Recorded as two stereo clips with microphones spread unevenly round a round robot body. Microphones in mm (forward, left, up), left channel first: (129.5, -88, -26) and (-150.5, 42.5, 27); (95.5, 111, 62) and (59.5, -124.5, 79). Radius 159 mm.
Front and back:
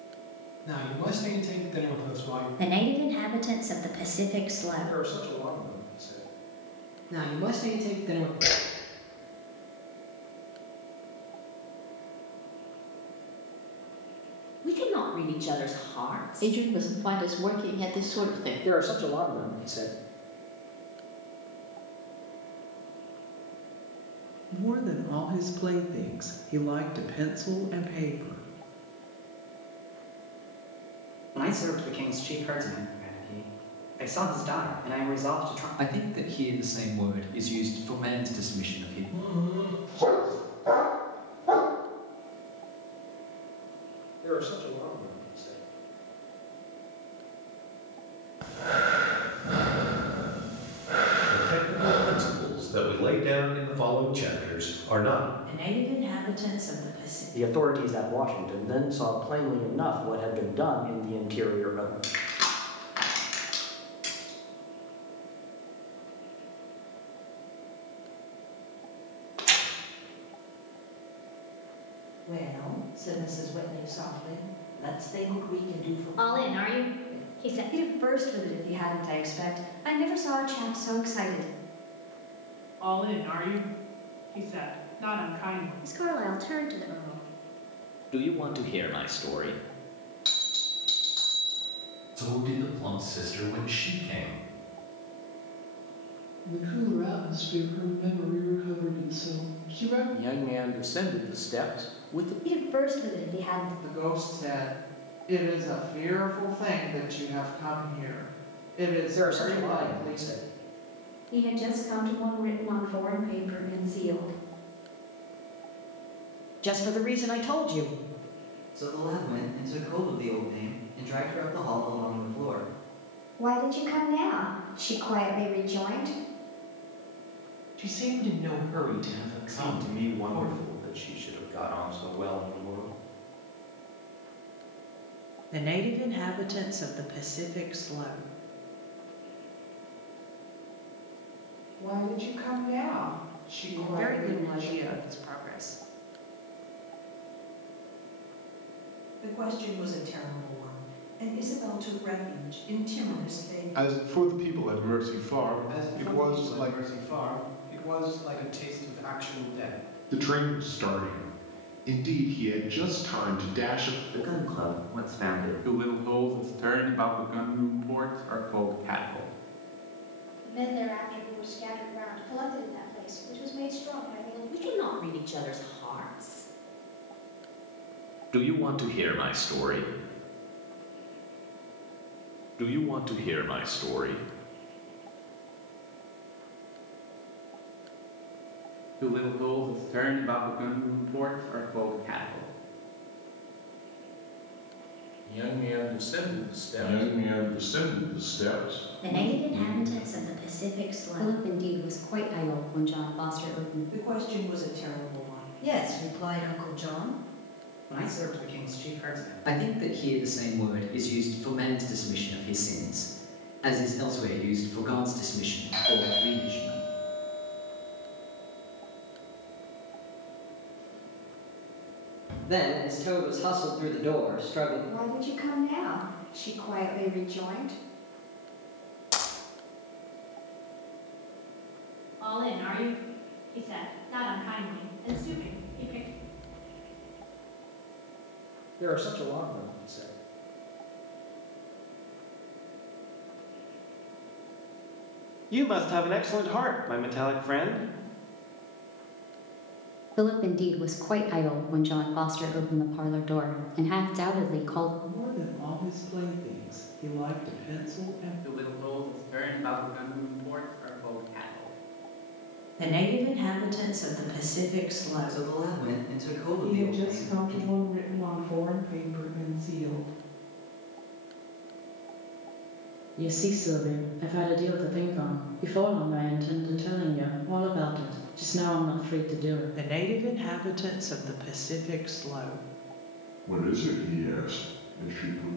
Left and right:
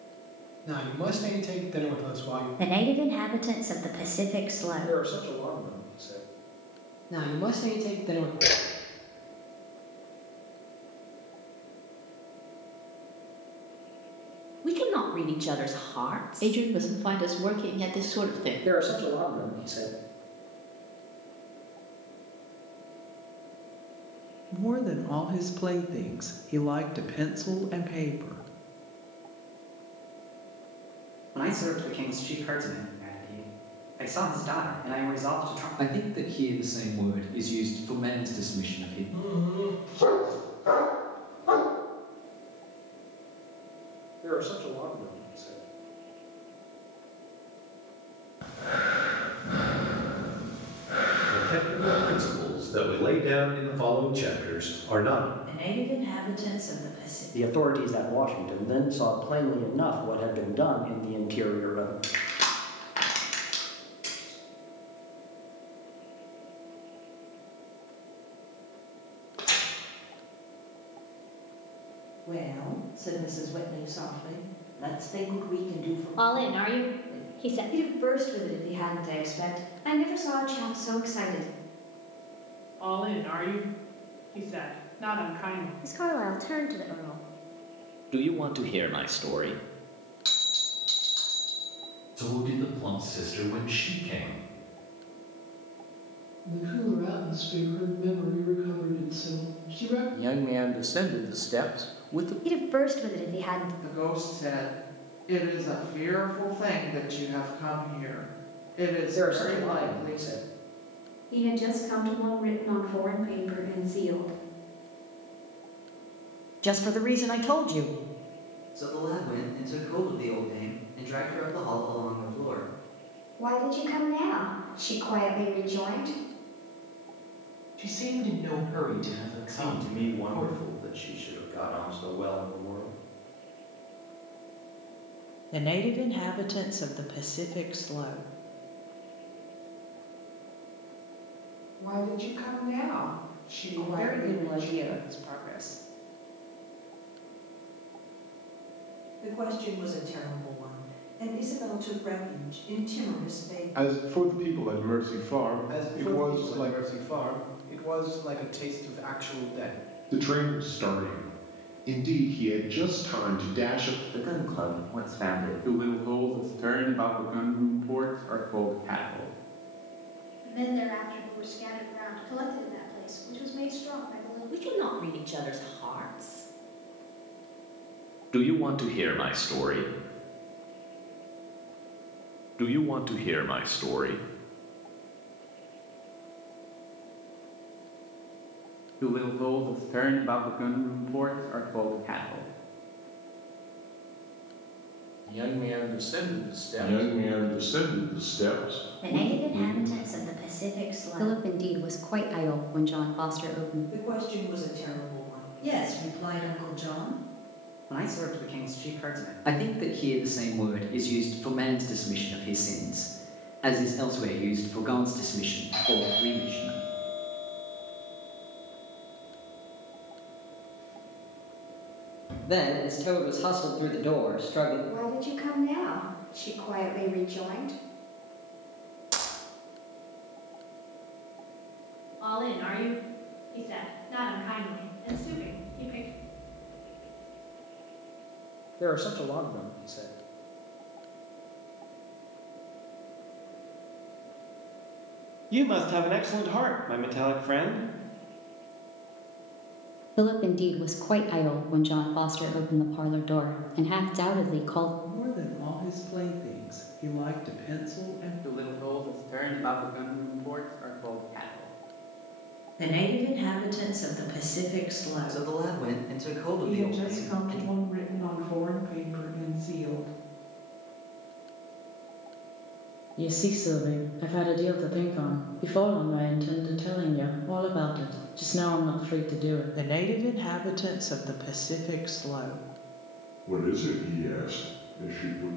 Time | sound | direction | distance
0.7 | a man speaking | 10° right | 2.5 m
2.6 | a woman speaking | straight behind | 0.8 m
4.9 | a man speaking | 15° left | 2.5 m
7.1 | a man speaking | 120° left | 0.9 m
8.4 | a whoosh | 30° left | 0.8 m
14.6 | a woman speaking | 5° right | 0.8 m
16.4 | a woman speaking | 130° right | 0.7 m
18.6 | a man speaking | 120° right | 0.8 m
24.5 | a woman speaking | 160° left | 0.7 m
31.4 | a man speaking | 170° right | 1.3 m
35.8 | a man speaking | 170° right | 1.0 m
39.1 | a dog barking | 75° left | 1.3 m
44.2 | a man speaking | 20° right | 1.4 m
48.4 | breathing | 140° left | 0.8 m
51.3 | a man speaking | 175° right | 2.5 m
55.4 | a woman speaking | 140° left | 3 m
57.3 | a man speaking | 55° left | 1.1 m
62.0 | crushing | 25° left | 1.5 m
64.0 | a splash | 150° left | 3 m
69.4 | tearing paper | 150° left | 0.9 m
72.3 | a woman speaking | 5° left | 1.6 m
76.2 | a woman speaking | 20° left | 1.3 m
77.7 | a woman speaking | 140° left | 1.5 m
82.8 | a woman speaking | 175° left | 1.3 m
85.8 | a woman speaking | 135° left | 0.7 m
88.1 | a man speaking | 50° right | 0.7 m
90.2 | a bell | 75° left | 2.5 m
92.2 | a man speaking | 175° left | 2 m
96.5 | a woman speaking | 160° left | 2.0 m
100.1 | a man speaking | 35° right | 0.7 m
102.5 | a woman speaking | straight ahead | 1.1 m
103.8 | a woman speaking | 85° left | 1.0 m
109.2 | a man speaking | 175° left | 1.2 m
111.3 | a woman speaking | 45° left | 1.7 m
116.6 | a man speaking | 25° left | 0.9 m
118.8 | a man speaking | 105° left | 1.2 m
123.4 | a woman speaking | 130° left | 2.5 m
127.8 | a woman speaking | 130° left | 2.5 m
129.5 | a man speaking | 135° left | 1.6 m
135.5 | a woman speaking | 110° left | 0.7 m
141.8 | a woman speaking | 100° left | 2.5 m
143.7 | a woman speaking | 165° right | 0.8 m
149.2 | a woman speaking | 160° left | 3 m
153.8 | a man speaking | straight behind | 0.9 m
155.7 | a man speaking | 5° left | 2 m
160.1 | a man speaking | 165° right | 0.8 m
164.1 | a man speaking | 175° right | 1.1 m
165.7 | a man speaking | 175° right | 1.0 m
170.4 | a woman speaking | 45° left | 3 m
174.5 | a woman speaking | 55° right | 1.2 m
178.3 | a man speaking | 160° left | 0.8 m
182.6 | a man speaking | 25° left | 0.7 m
189.0 | a man speaking | 140° left | 0.7 m
195.3 | a man speaking | 30° right | 1.6 m
196.8 | a man speaking | straight ahead | 1.6 m
199.0 | a woman speaking | straight behind | 1.2 m
201.2 | a woman speaking | straight ahead | 0.9 m
203.9 | a woman speaking | 135° left | 1.4 m
205.6 | a woman speaking | 40° left | 2.5 m
207.9 | a man speaking | 10° left | 1.0 m
209.4 | a man speaking | straight ahead | 1.5 m
215.7 | a doorbell | 140° left | 1.9 m
222.5 | a man speaking | 90° left | 1.0 m
224.9 | a woman speaking | 30° left | 3 m
229.1 | a dropped coin | 55° right | 0.6 m
232.2 | a woman speaking | 115° left | 1.4 m
235.1 | an explosion | 135° right | 1.0 m
238.8 | a man speaking | 95° left | 0.7 m
245.5 | a man speaking | 90° right | 0.9 m
250.2 | a woman speaking | 50° left | 0.8 m
255.0 | a woman speaking | 85° left | 0.8 m
258.4 | a man speaking | 10° left | 1.5 m
262.8 | a woman speaking | 115° left | 1.1 m
265.3 | a man speaking | 5° right | 2.5 m
266.6 | a woman speaking | 85° left | 1.8 m
273.2 | a woman speaking | 105° left | 0.7 m
279.8 | a woman speaking | 45° left | 0.7 m
283.5 | a man speaking | 125° left | 2 m